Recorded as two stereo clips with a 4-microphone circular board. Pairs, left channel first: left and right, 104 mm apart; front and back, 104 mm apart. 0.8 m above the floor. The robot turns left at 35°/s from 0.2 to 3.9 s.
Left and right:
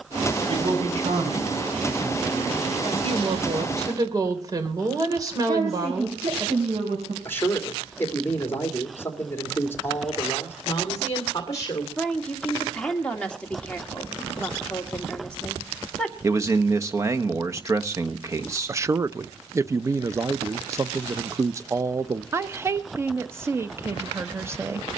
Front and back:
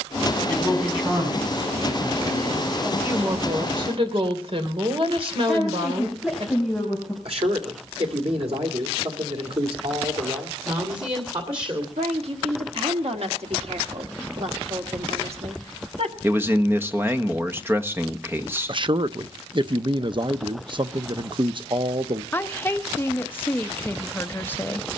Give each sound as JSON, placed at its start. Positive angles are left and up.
{"t": 0.5, "sound": "a man speaking", "azimuth_deg": -80, "distance_m": 8.0}
{"t": 2.8, "sound": "a woman speaking", "azimuth_deg": -110, "distance_m": 3.0}
{"t": 5.5, "sound": "a woman speaking", "azimuth_deg": -90, "distance_m": 4.5}
{"t": 7.2, "sound": "a man speaking", "azimuth_deg": 160, "distance_m": 2.5}
{"t": 10.7, "sound": "a woman speaking", "azimuth_deg": 145, "distance_m": 2.0}
{"t": 12.0, "sound": "a woman speaking", "azimuth_deg": 170, "distance_m": 1.9}
{"t": 16.2, "sound": "a man speaking", "azimuth_deg": -130, "distance_m": 1.1}
{"t": 18.7, "sound": "a man speaking", "azimuth_deg": -150, "distance_m": 0.6}
{"t": 22.3, "sound": "a woman speaking", "azimuth_deg": -50, "distance_m": 0.9}